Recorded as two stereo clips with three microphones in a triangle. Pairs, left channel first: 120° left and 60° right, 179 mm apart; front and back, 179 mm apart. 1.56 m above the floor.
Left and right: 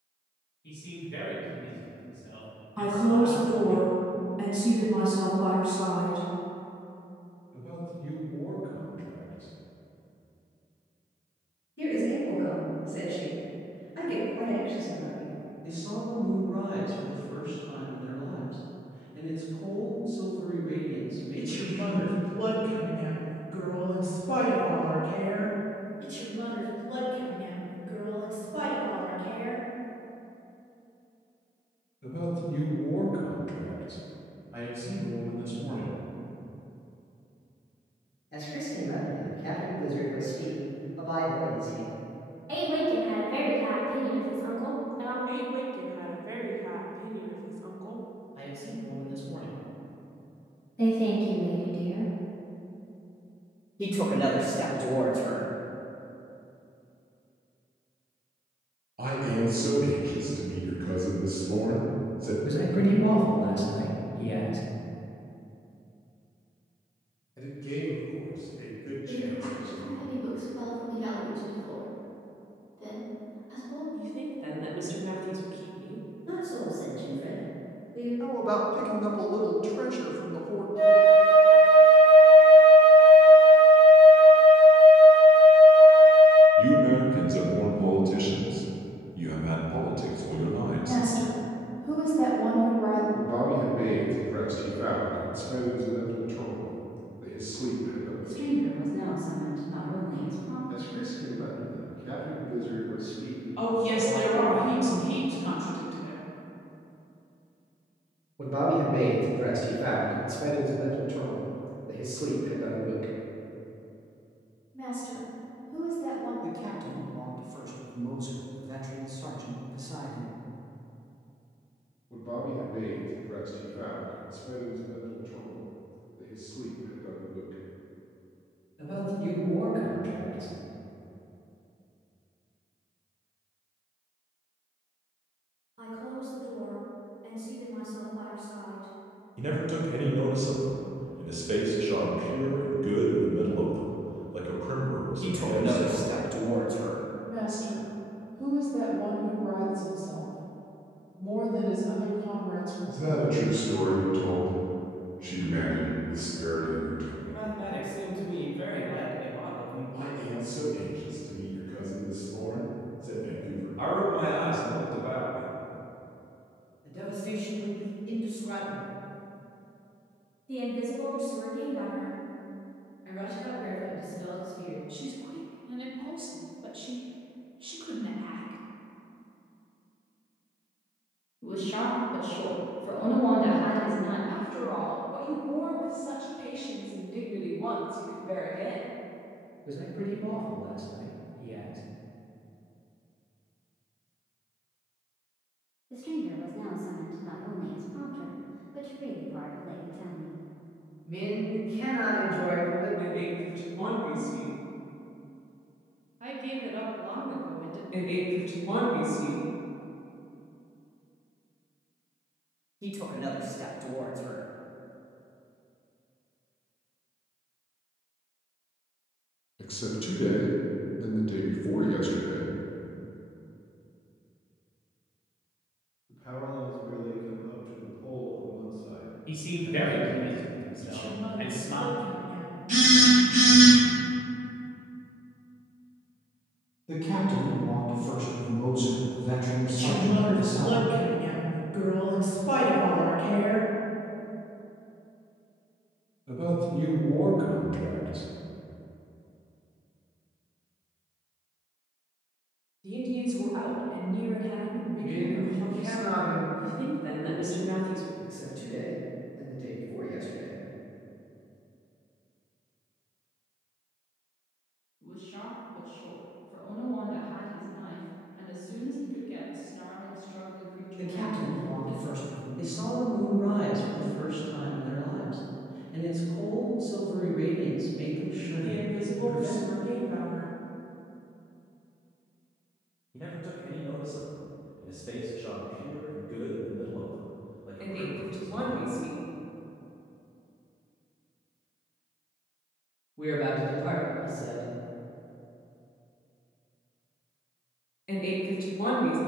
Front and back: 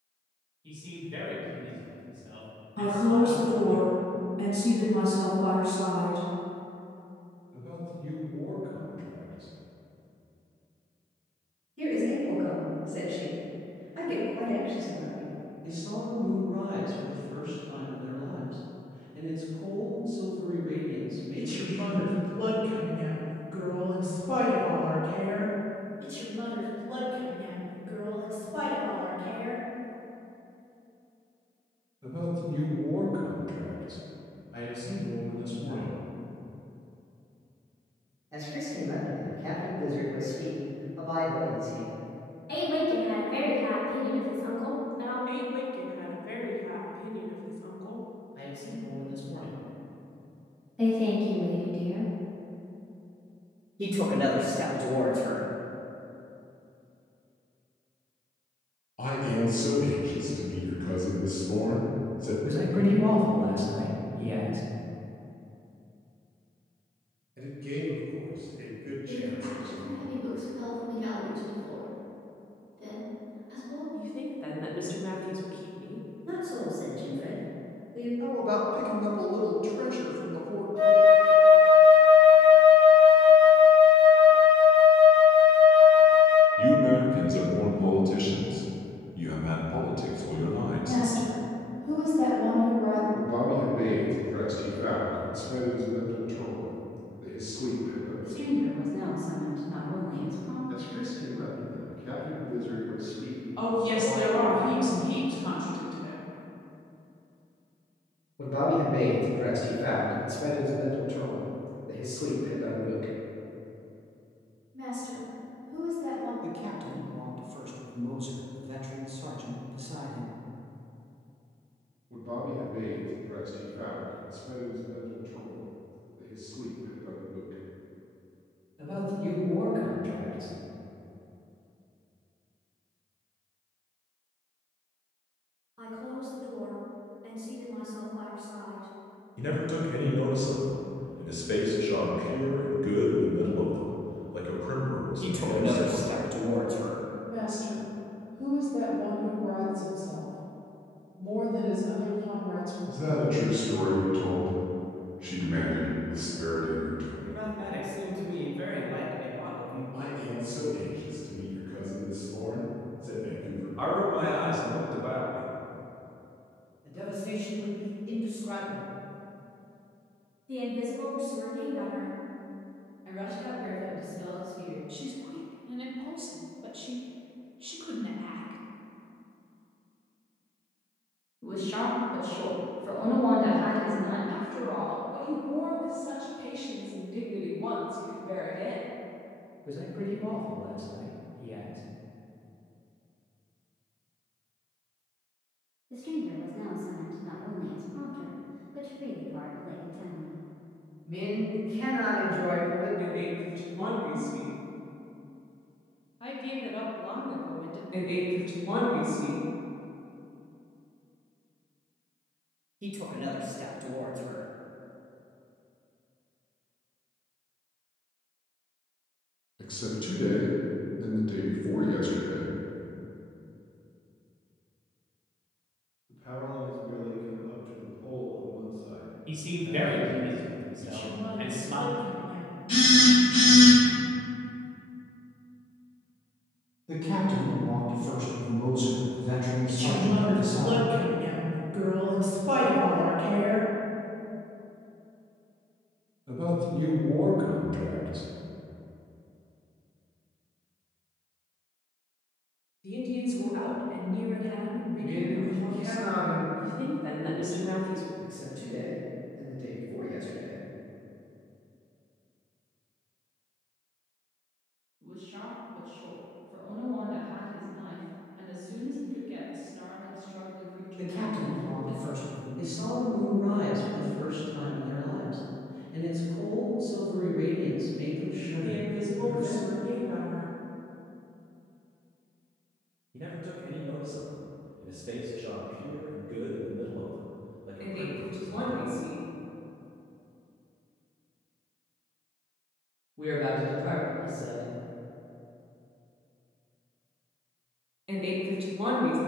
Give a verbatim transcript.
I closed the door and seated myself by her side. It's your mother's blood coming out, you girl, in spite of all our care. It's your mother's blood coming out, you girl, in spite of all our care. Abe Lincoln had a very high opinion of his uncle, and I Abe Lincoln had a very high opinion of his uncle. Say thank you, lady dear. He took another step towards her. Was I pretty awful last night? He asked. The little boy shook the heavy books fell from the gallery to the floor. Then, as both You think then that Mister Matthews will keep me? Not so, said Chinfrid. We How about picking up a little treasure from the hoard? You Americans are born politicians. You have had politics all your lives. Master, who is that one-eyed rabbit? When Bobby had bathed, he pressed, he found, in spite of his mental trauma, that his sleep had The gone. stranger was now summoned not only as prompt. As Frisky remembered them, Captain Blizzard was speaking. Oh, yes, there are heaps and heaps contradicted there. When Bobby had bathed and dressed, he found, in spite of his mental trauma, that his sleep had done him good. Master, who is that one? The captain walked first with Moser, the veteran sergeant, beside him. When Bobby had bathed and dressed, he found, in spite of his mental trauma, that his sleep had done him good. About the new war contract. I closed the door and seated myself by her side. He never took any notice of them, and his face shone pure and good in the middle of them, like a primrose. He took another step towards her. Master, who is that one who writhes himself more than his other comrades who Is that a true story you told? She demanded, with severity in her tone. Mathematics seem to me very likely, Bob, if you I am so anxious to meet your cousin, Missus Thorne, said Vancouver. I rubbed my eyes and looked about me. The devastation would be indescribable. The invisible pursuer gained on her. I rushed out barefoot to dispel his fear. She's quick and impulsive, but she she couldn't act. It was sharp but short, for Onawanda had his none. After all, what he bore with such patience and dignity once, he could bear again. Was I pretty awful last night? He asked. The stranger was now summoned not only as prompter, but to really part with Lady Townley. Men cannot enjoy poli- In eight fifty-one B C. I gave it up long ago and de- In eight fifty-one B C. He took another step towards her. Except today, and the day before yesterday. The power lines barely come up to the pole on one side. He seemed very pleased with himself and smiled. The captain walked first with Moser, the veteran It's your sergeant, mother's beside blood him. coming out, you girl, in spite of all our care. About the new war contract. The Indians were out and near at hand, wreaking Men their harvest. cannot en- You think then that Mister Matthews will Except today, and the day before yesterday. It was sharp but short, for Onawanda had his knife, and as soon as he could get the snarling, struggling creature The captain walked first with They saw the moon rise for the first time in their lives, and its cold, silvery radiance made them shudder. The invisible Her pursuer gained on her. He never took any notice of them, and his face shone pure and good in the middle of them, like a In eight fifty-one B C. We are about to depart, he said. In eight fifty-one B C.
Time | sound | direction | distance
0.6 | a man speaking | 115° left | 1.3 m
2.8 | a woman speaking | 25° left | 1.4 m
7.5 | a man speaking | 160° right | 2.0 m
11.8 | a woman speaking | 130° left | 1.5 m
15.6 | a woman speaking | 140° right | 0.9 m
21.4 | a woman speaking | 85° left | 0.9 m
26.0 | a woman speaking | 105° right | 1.6 m
32.0 | a man speaking | 115° left | 0.7 m
34.5 | a man speaking | 15° left | 1.1 m
38.3 | a man speaking | 110° left | 1.4 m
42.5 | a woman speaking | 10° left | 1.1 m
45.3 | a woman speaking | 15° left | 0.5 m
48.4 | a man speaking | 5° right | 0.7 m
50.8 | a woman speaking | 95° left | 1.6 m
53.8 | a man speaking | 165° right | 1.5 m
59.0 | a man speaking | 35° right | 0.8 m
62.4 | a man speaking | 105° left | 0.6 m
67.4 | a man speaking | 175° right | 0.8 m
69.1 | a woman speaking | 170° right | 1.9 m
73.9 | a woman speaking | 80° right | 0.6 m
76.2 | a woman speaking | 115° right | 1.6 m
78.2 | a woman speaking | 150° right | 0.6 m
80.8 | a flute | 140° left | 1.5 m
86.6 | a man speaking | 30° right | 0.6 m
90.8 | a woman speaking | 40° left | 1.0 m
93.1 | a man speaking | 20° left | 1.1 m
98.2 | a woman speaking | 95° right | 0.7 m
100.7 | a man speaking | 95° right | 1.4 m
103.6 | a woman speaking | 65° left | 0.9 m
108.4 | a man speaking | 10° right | 0.7 m
114.7 | a woman speaking | 165° right | 1.6 m
116.4 | a man speaking | 125° right | 0.6 m
122.1 | a man speaking | straight behind | 1.2 m
128.8 | a man speaking | 120° left | 1.8 m
135.8 | a woman speaking | 110° right | 1.1 m
139.4 | a man speaking | 5° right | 0.7 m
145.2 | a man speaking | 120° right | 0.6 m
147.3 | a woman speaking | 145° right | 0.9 m
152.9 | a man speaking | 95° right | 1.2 m
157.2 | a man speaking | straight behind | 0.6 m
159.9 | a man speaking | 100° right | 1.4 m
163.8 | a man speaking | 95° right | 1.1 m
166.8 | a man speaking | 105° left | 1.3 m
170.5 | a woman speaking | 170° left | 1.9 m
173.1 | a woman speaking | 125° left | 1.6 m
174.9 | a woman speaking | 120° right | 0.6 m
181.4 | a woman speaking | 70° left | 0.7 m
184.3 | a woman speaking | 155° right | 2.0 m
189.7 | a man speaking | 80° right | 0.8 m
195.9 | a woman speaking | 155° right | 2.0 m
201.1 | a man speaking | 150° left | 1.4 m
203.0 | a woman speaking | 100° right | 1.8 m
206.2 | a woman speaking | 45° right | 0.5 m
207.9 | a woman speaking | 65° left | 1.1 m
212.8 | a man speaking | 130° right | 0.6 m
219.6 | a man speaking | 60° left | 0.6 m
226.1 | a man speaking | 55° left | 1.0 m
229.3 | a man speaking | 145° left | 0.6 m
230.8 | a woman speaking | 110° right | 0.9 m
232.7 | a phone buzzing | 45° right | 1.0 m
236.9 | a man speaking | 65° left | 0.7 m
239.7 | a woman speaking | 145° left | 0.7 m
246.3 | a man speaking | 115° right | 0.7 m
252.8 | a woman speaking | 5° left | 0.7 m
255.0 | a man speaking | 115° right | 1.7 m
256.5 | a woman speaking | 175° left | 1.5 m
258.2 | a man speaking | 155° right | 0.7 m
265.0 | a woman speaking | 150° left | 0.7 m
271.0 | a man speaking | 105° right | 1.6 m
272.6 | a woman speaking | 25° left | 1.2 m
278.6 | a woman speaking | 110° left | 1.6 m
283.1 | a man speaking | 160° right | 0.5 m
287.8 | a woman speaking | 30° left | 1.3 m
293.2 | a man speaking | 170° left | 1.9 m
298.1 | a woman speaking | 130° left | 0.7 m